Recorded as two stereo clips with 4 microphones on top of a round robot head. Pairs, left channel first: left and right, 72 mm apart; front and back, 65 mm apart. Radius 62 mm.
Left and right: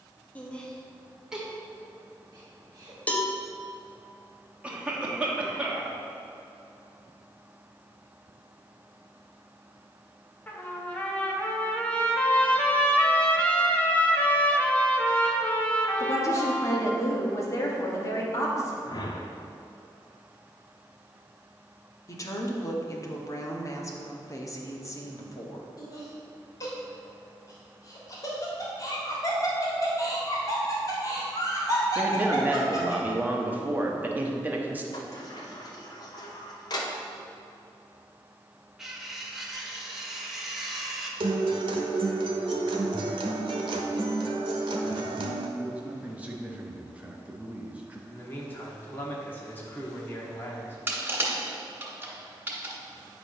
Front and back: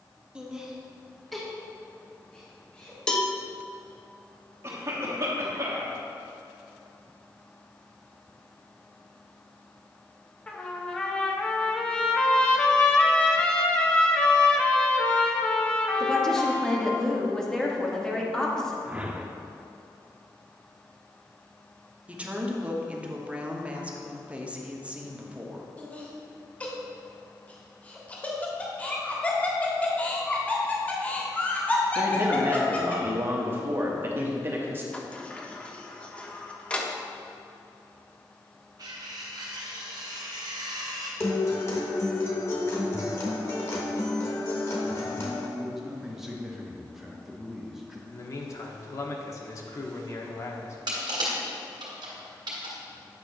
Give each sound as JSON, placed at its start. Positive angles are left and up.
{"t": 0.3, "sound": "laughter", "azimuth_deg": 120, "distance_m": 1.2}
{"t": 3.1, "sound": "a cowbell", "azimuth_deg": 60, "distance_m": 0.7}
{"t": 4.6, "sound": "a cough", "azimuth_deg": -155, "distance_m": 1.4}
{"t": 10.5, "sound": "a trumpet", "azimuth_deg": 55, "distance_m": 0.9}
{"t": 16.0, "sound": "a woman speaking", "azimuth_deg": 75, "distance_m": 1.3}
{"t": 18.9, "sound": "a whoosh", "azimuth_deg": 110, "distance_m": 0.7}
{"t": 22.1, "sound": "a woman speaking", "azimuth_deg": 115, "distance_m": 1.1}
{"t": 25.8, "sound": "laughter", "azimuth_deg": 65, "distance_m": 1.6}
{"t": 31.9, "sound": "a man speaking", "azimuth_deg": -145, "distance_m": 1.1}
{"t": 34.9, "sound": "a sliding door", "azimuth_deg": 70, "distance_m": 0.9}
{"t": 38.8, "sound": "cutlery clinking", "azimuth_deg": -175, "distance_m": 1.3}
{"t": 41.2, "sound": "a guitar", "azimuth_deg": -60, "distance_m": 0.7}
{"t": 45.6, "sound": "a man speaking", "azimuth_deg": -105, "distance_m": 0.9}
{"t": 48.1, "sound": "a man speaking", "azimuth_deg": 30, "distance_m": 1.1}
{"t": 50.9, "sound": "crushing", "azimuth_deg": -150, "distance_m": 1.7}